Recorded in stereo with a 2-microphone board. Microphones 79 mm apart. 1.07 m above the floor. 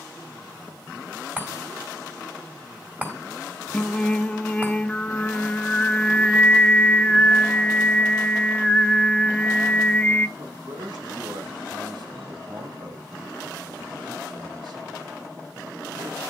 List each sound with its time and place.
1.4 s a chime: 20° right (ahead or behind), 4 m
3.7 s singing: 15° left (ahead or behind), 0.5 m
10.4 s a man speaking: 75° right (ahead or behind), 3 m